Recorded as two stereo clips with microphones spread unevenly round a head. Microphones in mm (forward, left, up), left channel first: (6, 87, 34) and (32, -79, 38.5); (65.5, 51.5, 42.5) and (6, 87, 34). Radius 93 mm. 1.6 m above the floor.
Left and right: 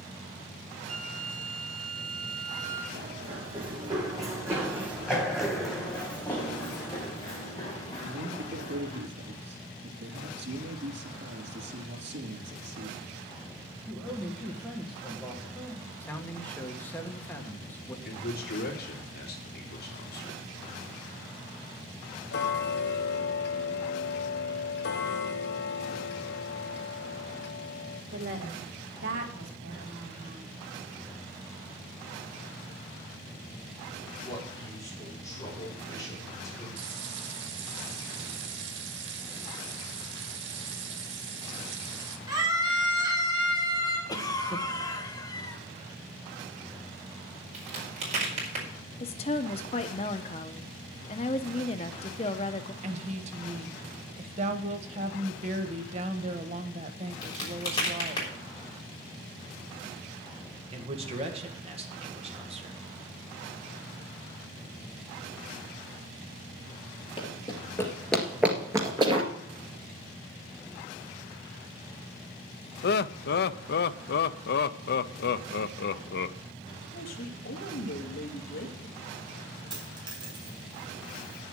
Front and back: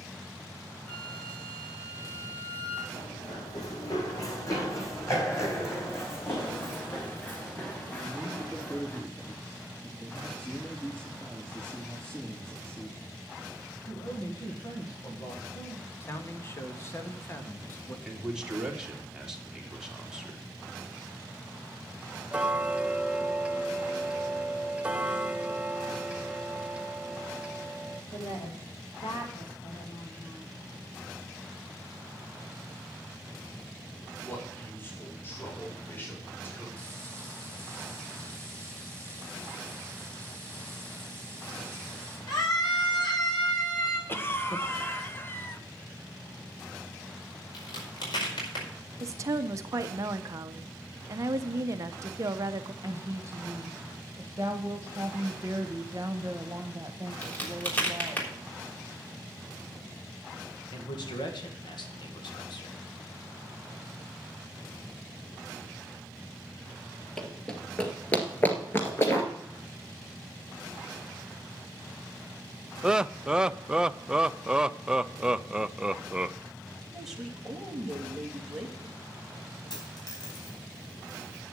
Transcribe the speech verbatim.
Counting shows seven fathoms. What in which direction? Asked the English officer. The letter. That was part of my mind. What useful trouble, Bishop? His tone was quite melancholy, and I was mean enough to feel rather... And he to me, if thou wilt have me bear thee down there along that bank of the lowest wall. In which direction? Asked the English officer. Oh, sweet Orlando, Lady Blake.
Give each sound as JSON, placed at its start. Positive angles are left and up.
{"t": 0.9, "sound": "a flute", "azimuth_deg": 35, "distance_m": 5.0}
{"t": 2.9, "sound": "running footsteps", "azimuth_deg": -40, "distance_m": 3.0}
{"t": 8.0, "sound": "a man speaking", "azimuth_deg": -105, "distance_m": 3.0}
{"t": 13.9, "sound": "a man speaking", "azimuth_deg": 5, "distance_m": 1.9}
{"t": 16.0, "sound": "a man speaking", "azimuth_deg": 20, "distance_m": 1.7}
{"t": 18.1, "sound": "a man speaking", "azimuth_deg": 70, "distance_m": 3.5}
{"t": 22.3, "sound": "ticking", "azimuth_deg": 75, "distance_m": 1.1}
{"t": 28.1, "sound": "a woman speaking", "azimuth_deg": -70, "distance_m": 3.0}
{"t": 34.2, "sound": "a man speaking", "azimuth_deg": 25, "distance_m": 5.5}
{"t": 36.8, "sound": "frying", "azimuth_deg": -110, "distance_m": 1.5}
{"t": 42.3, "sound": "a scream", "azimuth_deg": -10, "distance_m": 6.5}
{"t": 44.1, "sound": "a cough", "azimuth_deg": 30, "distance_m": 1.7}
{"t": 47.5, "sound": "a crack", "azimuth_deg": -30, "distance_m": 5.0}
{"t": 49.0, "sound": "a woman speaking", "azimuth_deg": 140, "distance_m": 0.6}
{"t": 52.8, "sound": "a woman speaking", "azimuth_deg": -135, "distance_m": 1.1}
{"t": 57.2, "sound": "a crack", "azimuth_deg": 30, "distance_m": 6.0}
{"t": 60.7, "sound": "a man speaking", "azimuth_deg": -25, "distance_m": 2.0}
{"t": 67.2, "sound": "running footsteps", "azimuth_deg": 45, "distance_m": 2.0}
{"t": 72.8, "sound": "laughter", "azimuth_deg": 70, "distance_m": 0.6}
{"t": 76.9, "sound": "a woman speaking", "azimuth_deg": 65, "distance_m": 2.5}
{"t": 79.7, "sound": "a dropped coin", "azimuth_deg": -15, "distance_m": 4.0}